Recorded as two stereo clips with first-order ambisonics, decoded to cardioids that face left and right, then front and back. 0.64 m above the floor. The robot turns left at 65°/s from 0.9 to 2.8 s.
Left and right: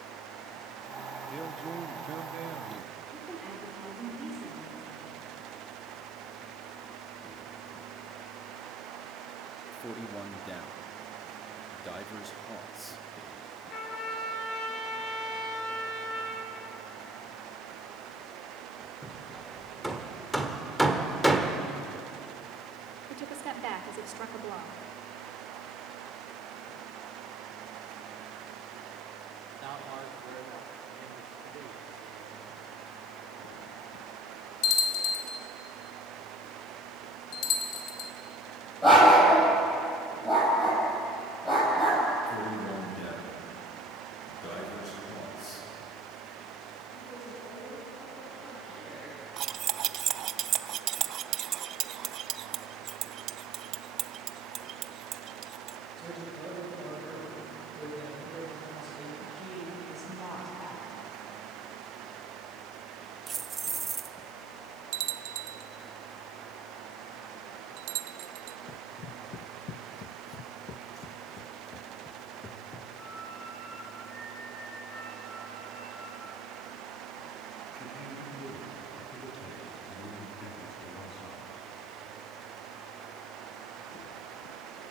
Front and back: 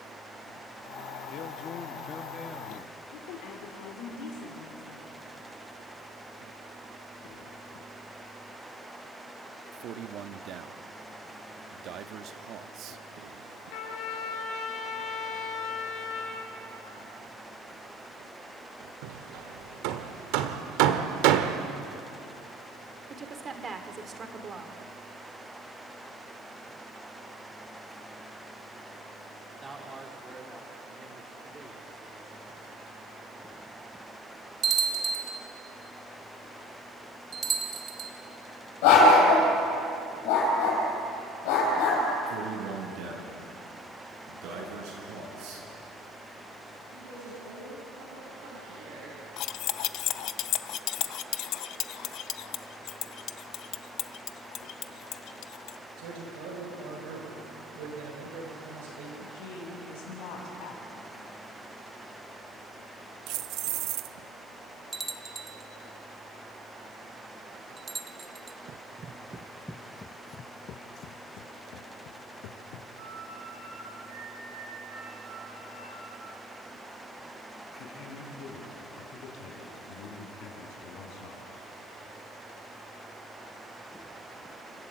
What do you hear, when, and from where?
1.3 s a man speaking: 5° right, 0.7 m; by 3.0 s 100° right, 0.7 m
3.1 s a woman speaking: 10° right, 2 m
9.7 s a man speaking: straight behind, 0.7 m
13.7 s a trumpet: 35° left, 4.5 m
19.0 s hammering: straight behind, 1.3 m
23.1 s a woman speaking: 110° right, 1.5 m
29.6 s a man speaking: 105° right, 2.0 m
34.6 s a bell: 125° left, 1.7 m
38.8 s a dog barking: 5° left, 8 m
42.3 s a man speaking: 145° left, 6 m
46.9 s a woman speaking: 175° left, 6 m
49.4 s cutlery clinking: 40° right, 0.5 m
56.0 s a man speaking: 170° right, 8 m
59.2 s a woman speaking: 15° left, 5.5 m
63.3 s keys jangling: 160° right, 0.6 m
64.9 s a bell: 100° right, 0.6 m
68.7 s running footsteps: 135° left, 1.0 m; by 72.9 s 25° left, 2.5 m
73.0 s a flute: 165° left, 5 m
77.8 s a man speaking: 30° left, 5.5 m